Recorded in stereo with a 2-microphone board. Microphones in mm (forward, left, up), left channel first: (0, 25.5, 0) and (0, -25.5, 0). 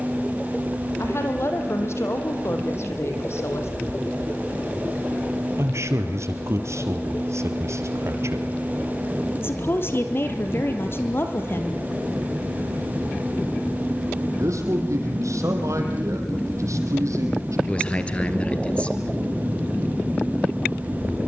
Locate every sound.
1.0 s a woman speaking: 55° left (ahead or behind), 4 m
5.6 s a man speaking: 65° right (ahead or behind), 2.5 m
9.3 s a woman speaking: 45° left (ahead or behind), 2.5 m
14.4 s a man speaking: 75° right (ahead or behind), 4.5 m
17.7 s a man speaking: 20° left (ahead or behind), 2.5 m